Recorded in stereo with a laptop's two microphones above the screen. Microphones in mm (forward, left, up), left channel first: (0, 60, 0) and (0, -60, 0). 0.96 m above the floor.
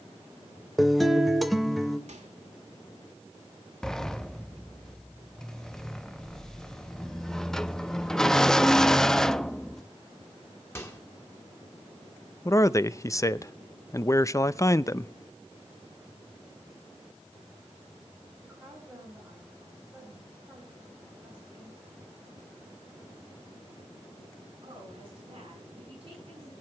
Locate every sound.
0.8 s a guitar: centre (ahead or behind), 0.8 m
2.1 s a microwave: 80° right, 1.9 m
3.8 s a sliding door: 5° left (ahead or behind), 0.5 m
10.8 s a microwave: 20° left (ahead or behind), 2.5 m
12.4 s a man speaking: 25° left (ahead or behind), 0.6 m
18.4 s a woman speaking: 10° right (ahead or behind), 5 m
24.6 s a woman speaking: 45° right (ahead or behind), 9.5 m